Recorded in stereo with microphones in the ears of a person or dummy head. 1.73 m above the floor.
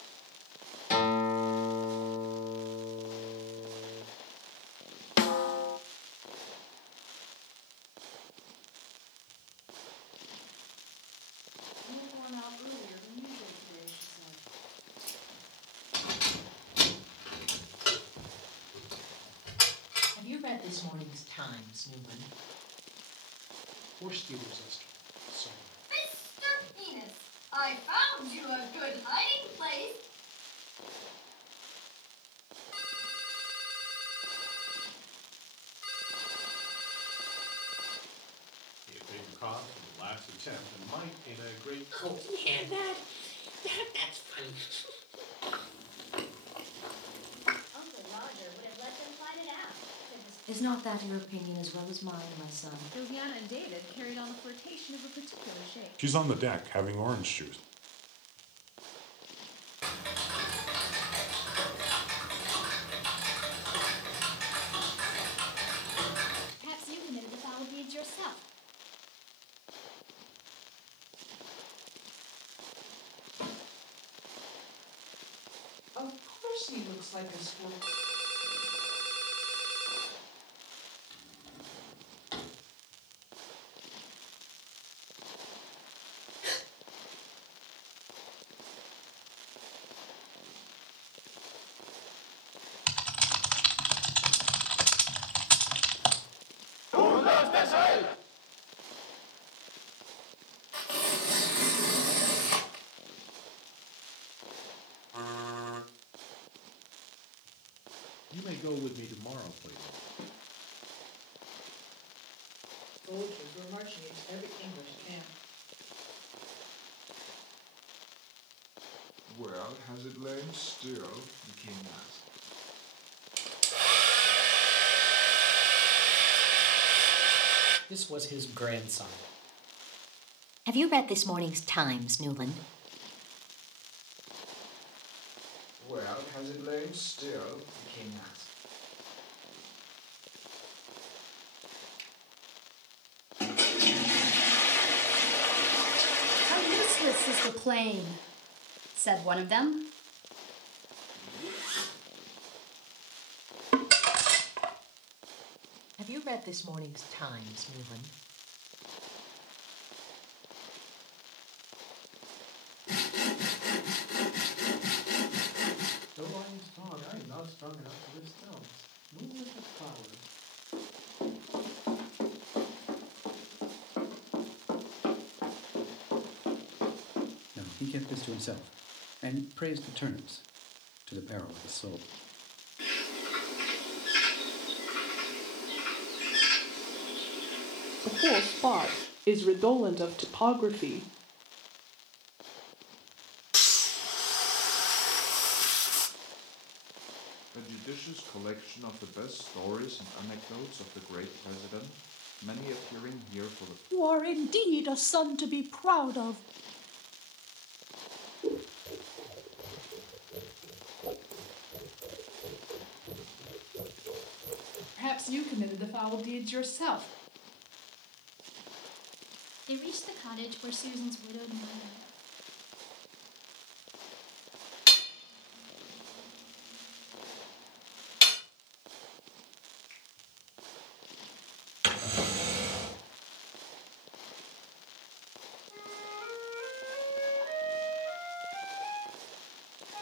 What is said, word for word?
Have you read this morning's Times, Newman? Horse dealers, Esther. Sorry. Mister Penis, I found you a good hiding place. The paper cost of the last attempt and might in a great coat. Oh, yeah, that, that, that's funny. Uncle Roger would have let them fight it out. Is not that your opinion as well as mine, my son? Georgiana and David carried on a flirtation of a particular shape. She's on the deck having orange juice. Perhaps you committed the foul deeds yourself. Of course he looks like a squirrel. You may go with me tomorrow, Plato. Soldiers were marching into every English camp. Well, has it lain still? The king asked. This was his grandson. Have you read this morning's Times, Newland? Well, has it lain still? The king asked. How useless is the plane, said one of them. Have you read this morning's Times, Newland? Though I am strong, I am not strong enough to lift stones. Nor with the flowers. No, he kept this to himself, and praised the turnips, to the peril of his soul. A poor spot is redolent of topography. A judicious collection of the best stories and anecdotes of the great president, many appearing here for the... You are indeed a son to be proud of. Perhaps you committed the foul deeds yourself. They reached the cottage where Susan's widowed mother.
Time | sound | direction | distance
0.9 | a guitar | 45° left (ahead or behind) | 3 m
5.2 | a snare drum | 60° left (ahead or behind) | 0.6 m
11.8 | a woman speaking | 45° left (ahead or behind) | 3 m
13.9 | keys jangling | 75° left (ahead or behind) | 3 m
20.1 | a woman speaking | 25° left (ahead or behind) | 3.5 m
24.0 | a man speaking | 10° right (ahead or behind) | 3 m
25.9 | a shout | 30° left (ahead or behind) | 5.5 m
32.7 | a ringtone | 50° left (ahead or behind) | 1.6 m
38.9 | a man speaking | 25° left (ahead or behind) | 2 m
41.9 | laughter | 30° left (ahead or behind) | 4.5 m
45.4 | chewing | 25° left (ahead or behind) | 1.6 m
47.7 | a woman speaking | 25° left (ahead or behind) | 3.5 m
50.5 | a woman speaking | 75° left (ahead or behind) | 2.5 m
52.9 | a woman speaking | 50° left (ahead or behind) | 0.9 m
56.0 | a man speaking | 35° right (ahead or behind) | 0.6 m
59.8 | ticking | centre (ahead or behind) | 1.1 m
66.6 | a woman speaking | 30° left (ahead or behind) | 1.9 m
73.4 | a snare drum | 50° left (ahead or behind) | 5.5 m
76.0 | a woman speaking | 25° left (ahead or behind) | 4.5 m
77.8 | a ringtone | centre (ahead or behind) | 0.8 m
81.1 | a drawer | 20° left (ahead or behind) | 2.0 m
86.4 | a gasp | 45° left (ahead or behind) | 6 m
92.9 | typing on a keyboard | 5° left (ahead or behind) | 0.7 m
96.9 | a shout | 65° left (ahead or behind) | 0.6 m
100.7 | tearing paper | 35° left (ahead or behind) | 1.4 m
105.1 | typing on a keyboard | 5° left (ahead or behind) | 2 m
108.3 | a man speaking | 15° left (ahead or behind) | 0.7 m
110.2 | a snare drum | 30° left (ahead or behind) | 1.1 m
113.0 | a woman speaking | 35° left (ahead or behind) | 4.5 m
119.3 | a man speaking | centre (ahead or behind) | 2.5 m
123.4 | a hair dryer | 45° right (ahead or behind) | 0.7 m
127.9 | a man speaking | 10° right (ahead or behind) | 1.5 m
130.7 | a woman speaking | 10° right (ahead or behind) | 0.8 m
135.8 | a man speaking | 25° left (ahead or behind) | 4.5 m
142.0 | a finger snap | 20° right (ahead or behind) | 3 m
143.4 | a toilet flushing | 10° left (ahead or behind) | 0.6 m
146.5 | a woman speaking | 35° right (ahead or behind) | 0.8 m
151.2 | a zipper | 5° right (ahead or behind) | 2.5 m
153.7 | crumpling | 35° right (ahead or behind) | 0.6 m
156.0 | a woman speaking | 20° right (ahead or behind) | 0.7 m
162.9 | sawing | 45° left (ahead or behind) | 0.7 m
166.2 | a man speaking | 10° left (ahead or behind) | 3 m
170.7 | running footsteps | 30° left (ahead or behind) | 5 m
177.6 | a man speaking | 25° left (ahead or behind) | 0.9 m
182.8 | a bird | 55° left (ahead or behind) | 2.5 m
188.1 | a woman speaking | 10° right (ahead or behind) | 0.7 m
193.5 | breathing | 70° left (ahead or behind) | 0.8 m
197.5 | a man speaking | 75° left (ahead or behind) | 0.9 m
203.9 | a man speaking | 25° left (ahead or behind) | 0.5 m
208.4 | scissors | 15° right (ahead or behind) | 0.8 m
215.0 | a woman speaking | 50° left (ahead or behind) | 3 m
219.7 | a woman speaking | 75° left (ahead or behind) | 1.7 m
224.9 | hammering | 25° left (ahead or behind) | 3.5 m
229.9 | a finger snap | 50° left (ahead or behind) | 2.5 m
231.8 | a drawer | 20° right (ahead or behind) | 2 m
235.7 | a flute | 20° left (ahead or behind) | 5 m